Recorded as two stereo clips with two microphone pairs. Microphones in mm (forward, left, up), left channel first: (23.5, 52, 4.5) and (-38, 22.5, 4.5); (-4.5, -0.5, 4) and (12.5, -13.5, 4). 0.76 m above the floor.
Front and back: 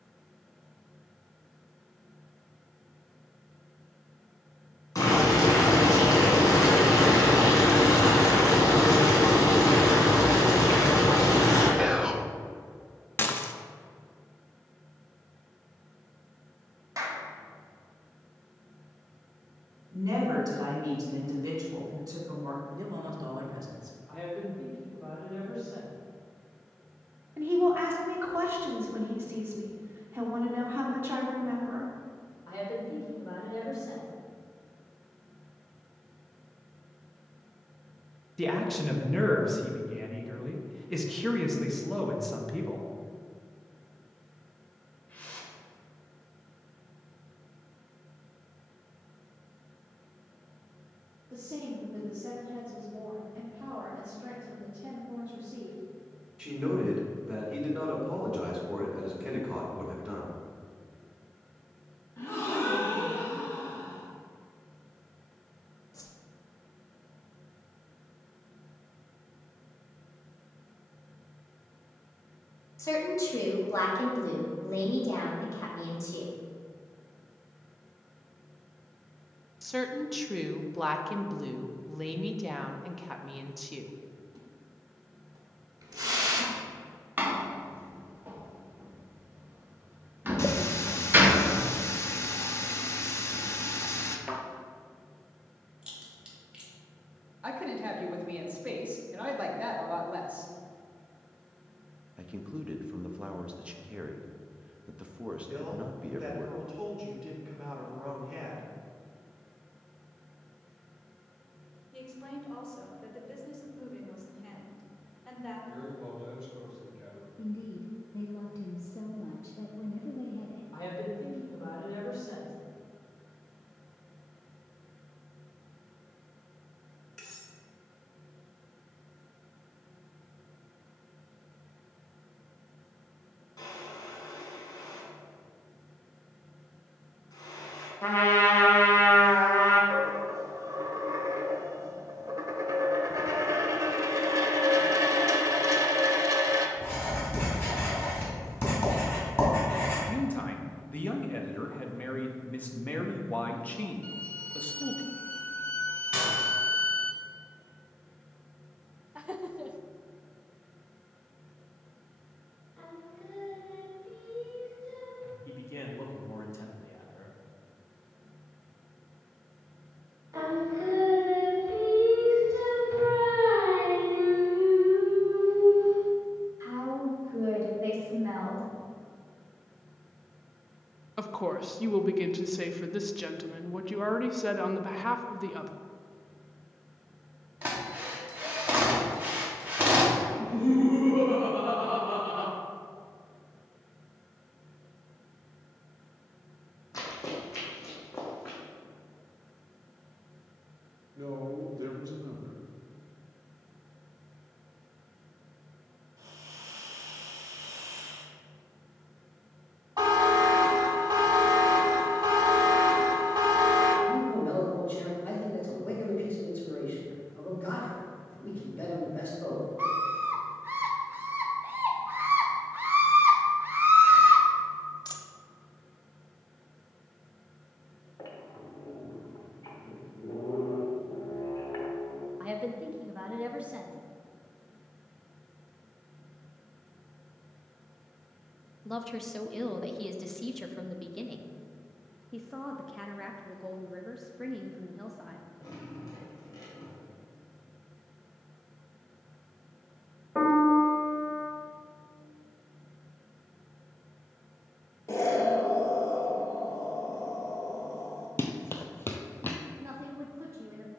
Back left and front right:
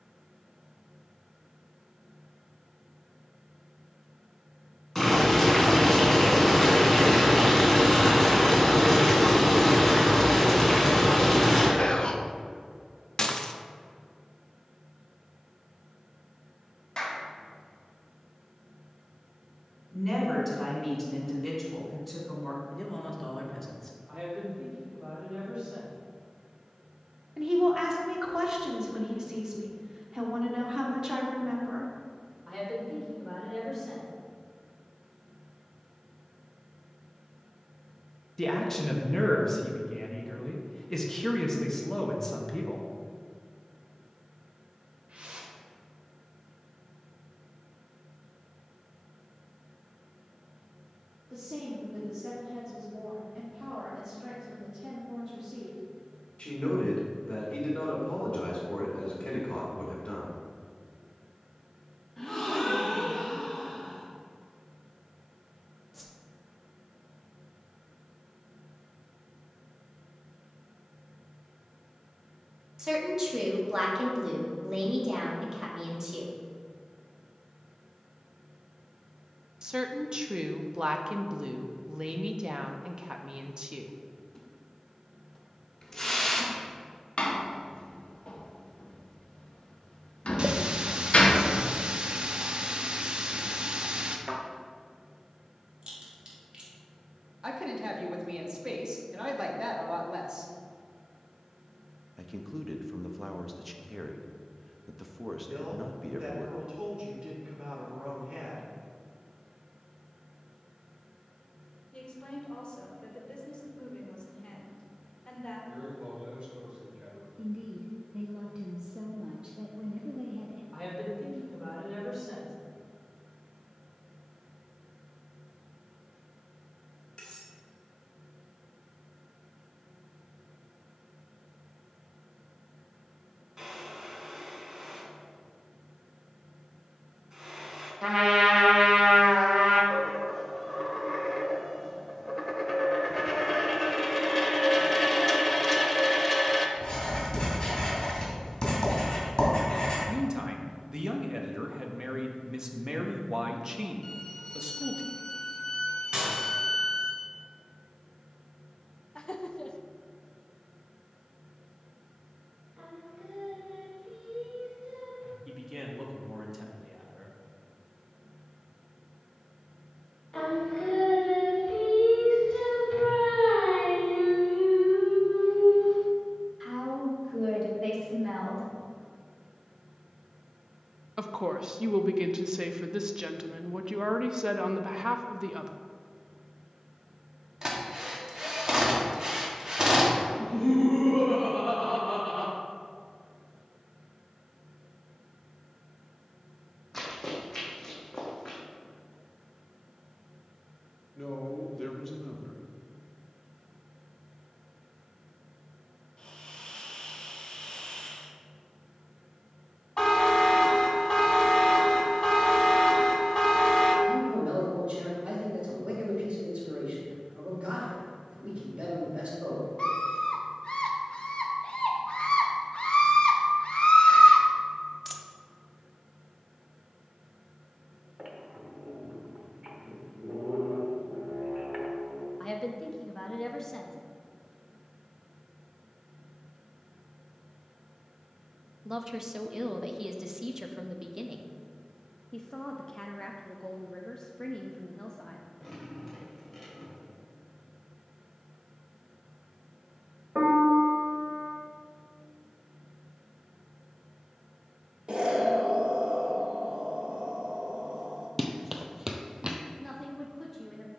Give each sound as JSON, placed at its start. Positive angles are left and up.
{"t": 5.0, "sound": "boiling", "azimuth_deg": 60, "distance_m": 2.5}
{"t": 11.8, "sound": "whispering", "azimuth_deg": 130, "distance_m": 0.8}
{"t": 13.2, "sound": "dishes clattering", "azimuth_deg": 85, "distance_m": 0.6}
{"t": 17.0, "sound": "a clap", "azimuth_deg": -175, "distance_m": 1.5}
{"t": 19.9, "sound": "a woman speaking", "azimuth_deg": -135, "distance_m": 3.0}
{"t": 22.7, "sound": "a man speaking", "azimuth_deg": -140, "distance_m": 1.5}
{"t": 24.1, "sound": "a woman speaking", "azimuth_deg": -70, "distance_m": 2.0}
{"t": 27.4, "sound": "a woman speaking", "azimuth_deg": -100, "distance_m": 1.5}
{"t": 32.5, "sound": "a woman speaking", "azimuth_deg": 50, "distance_m": 3.0}
{"t": 38.4, "sound": "a man speaking", "azimuth_deg": 110, "distance_m": 1.0}
{"t": 45.1, "sound": "a whoosh", "azimuth_deg": -40, "distance_m": 1.5}
{"t": 51.3, "sound": "a woman speaking", "azimuth_deg": -95, "distance_m": 1.5}
{"t": 56.4, "sound": "a man speaking", "azimuth_deg": 120, "distance_m": 1.8}
{"t": 62.2, "sound": "a gasp", "azimuth_deg": 75, "distance_m": 1.4}
{"t": 65.9, "sound": "a whoosh", "azimuth_deg": 50, "distance_m": 0.9}
{"t": 72.8, "sound": "a woman speaking", "azimuth_deg": 15, "distance_m": 1.6}
{"t": 79.6, "sound": "a woman speaking", "azimuth_deg": -65, "distance_m": 0.6}
{"t": 84.3, "sound": "a splash", "azimuth_deg": -155, "distance_m": 1.6}
{"t": 87.2, "sound": "a door slam", "azimuth_deg": 145, "distance_m": 0.9}
{"t": 90.4, "sound": "a running tap", "azimuth_deg": -15, "distance_m": 0.6}
{"t": 94.3, "sound": "a thud", "azimuth_deg": -75, "distance_m": 1.8}
{"t": 95.8, "sound": "a crack", "azimuth_deg": -80, "distance_m": 1.9}
{"t": 97.4, "sound": "a woman speaking", "azimuth_deg": -90, "distance_m": 1.1}
{"t": 102.2, "sound": "a man speaking", "azimuth_deg": -120, "distance_m": 0.6}
{"t": 105.5, "sound": "a man speaking", "azimuth_deg": -75, "distance_m": 2.0}
{"t": 111.9, "sound": "a woman speaking", "azimuth_deg": 105, "distance_m": 1.9}
{"t": 115.7, "sound": "a man speaking", "azimuth_deg": -75, "distance_m": 2.5}
{"t": 117.4, "sound": "a woman speaking", "azimuth_deg": 0, "distance_m": 0.7}
{"t": 120.7, "sound": "a woman speaking", "azimuth_deg": 45, "distance_m": 3.0}
{"t": 127.2, "sound": "cutlery clinking", "azimuth_deg": 105, "distance_m": 1.8}
{"t": 133.6, "sound": "a drawer", "azimuth_deg": 25, "distance_m": 1.7}
{"t": 138.0, "sound": "a trumpet", "azimuth_deg": 0, "distance_m": 1.1}
{"t": 139.9, "sound": "a dropped coin", "azimuth_deg": -135, "distance_m": 0.7}
{"t": 146.8, "sound": "writing", "azimuth_deg": 85, "distance_m": 2.5}
{"t": 150.1, "sound": "a man speaking", "azimuth_deg": -20, "distance_m": 0.8}
{"t": 154.0, "sound": "a violin", "azimuth_deg": 85, "distance_m": 0.5}
{"t": 156.1, "sound": "dishes clattering", "azimuth_deg": -80, "distance_m": 2.5}
{"t": 159.2, "sound": "laughter", "azimuth_deg": 140, "distance_m": 0.6}
{"t": 162.8, "sound": "singing", "azimuth_deg": -50, "distance_m": 1.2}
{"t": 165.4, "sound": "a man speaking", "azimuth_deg": 25, "distance_m": 1.2}
{"t": 170.3, "sound": "singing", "azimuth_deg": -175, "distance_m": 1.6}
{"t": 176.6, "sound": "a woman speaking", "azimuth_deg": -115, "distance_m": 2.0}
{"t": 181.2, "sound": "a woman speaking", "azimuth_deg": -60, "distance_m": 0.5}
{"t": 187.6, "sound": "a drill", "azimuth_deg": -95, "distance_m": 1.5}
{"t": 190.4, "sound": "laughter", "azimuth_deg": 85, "distance_m": 3.0}
{"t": 196.9, "sound": "running footsteps", "azimuth_deg": 60, "distance_m": 2.5}
{"t": 201.2, "sound": "a man speaking", "azimuth_deg": -150, "distance_m": 1.3}
{"t": 206.2, "sound": "a hiss", "azimuth_deg": 175, "distance_m": 1.1}
{"t": 210.0, "sound": "a buzzer", "azimuth_deg": -165, "distance_m": 1.2}
{"t": 214.1, "sound": "a man speaking", "azimuth_deg": -40, "distance_m": 2.0}
{"t": 219.8, "sound": "a scream", "azimuth_deg": 155, "distance_m": 1.2}
{"t": 225.1, "sound": "a dropped coin", "azimuth_deg": 50, "distance_m": 0.6}
{"t": 228.2, "sound": "a squeak", "azimuth_deg": 10, "distance_m": 1.0}
{"t": 232.4, "sound": "a woman speaking", "azimuth_deg": 165, "distance_m": 0.8}
{"t": 238.8, "sound": "a woman speaking", "azimuth_deg": -50, "distance_m": 0.6}
{"t": 242.3, "sound": "a woman speaking", "azimuth_deg": 115, "distance_m": 0.6}
{"t": 245.6, "sound": "dripping", "azimuth_deg": 55, "distance_m": 3.0}
{"t": 250.3, "sound": "a piano", "azimuth_deg": -65, "distance_m": 1.2}
{"t": 255.1, "sound": "an explosion", "azimuth_deg": -15, "distance_m": 1.4}
{"t": 258.4, "sound": "running footsteps", "azimuth_deg": 55, "distance_m": 0.9}
{"t": 259.8, "sound": "a woman speaking", "azimuth_deg": -125, "distance_m": 0.7}